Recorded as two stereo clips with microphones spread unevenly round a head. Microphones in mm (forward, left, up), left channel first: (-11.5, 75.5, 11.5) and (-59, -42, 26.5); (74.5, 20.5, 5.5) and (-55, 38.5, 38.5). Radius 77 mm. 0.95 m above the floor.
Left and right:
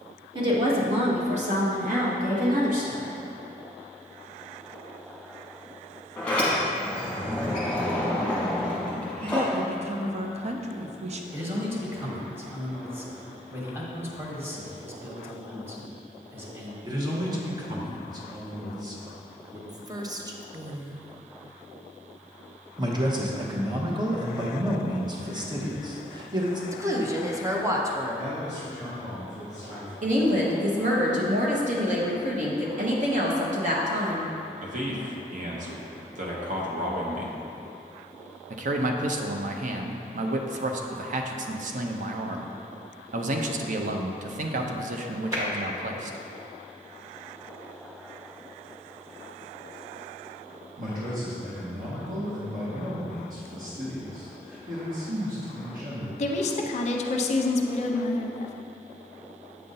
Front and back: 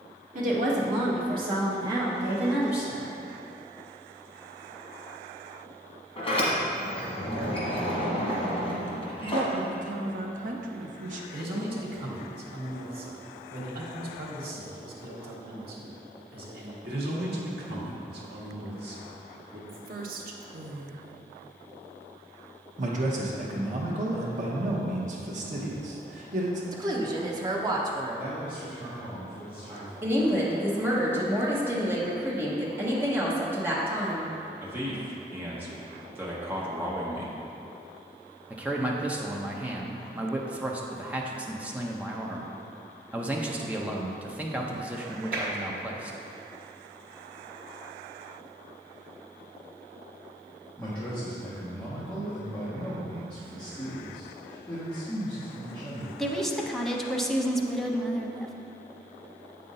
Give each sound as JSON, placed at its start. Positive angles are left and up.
{"t": 0.3, "sound": "a woman speaking", "azimuth_deg": -160, "distance_m": 1.3}
{"t": 6.2, "sound": "a sliding door", "azimuth_deg": -5, "distance_m": 1.3}
{"t": 9.2, "sound": "a woman speaking", "azimuth_deg": -145, "distance_m": 0.7}
{"t": 11.3, "sound": "a man speaking", "azimuth_deg": 175, "distance_m": 1.5}
{"t": 16.8, "sound": "a man speaking", "azimuth_deg": -170, "distance_m": 1.4}
{"t": 19.7, "sound": "a woman speaking", "azimuth_deg": -170, "distance_m": 0.8}
{"t": 22.8, "sound": "a man speaking", "azimuth_deg": -160, "distance_m": 1.0}
{"t": 26.7, "sound": "a woman speaking", "azimuth_deg": -145, "distance_m": 0.7}
{"t": 28.1, "sound": "a man speaking", "azimuth_deg": -80, "distance_m": 1.9}
{"t": 30.0, "sound": "a woman speaking", "azimuth_deg": -105, "distance_m": 1.1}
{"t": 34.6, "sound": "a man speaking", "azimuth_deg": -105, "distance_m": 1.1}
{"t": 38.5, "sound": "a man speaking", "azimuth_deg": -100, "distance_m": 0.5}
{"t": 45.3, "sound": "tapping", "azimuth_deg": -175, "distance_m": 1.4}
{"t": 50.8, "sound": "a man speaking", "azimuth_deg": -85, "distance_m": 1.4}
{"t": 56.2, "sound": "a woman speaking", "azimuth_deg": 70, "distance_m": 0.6}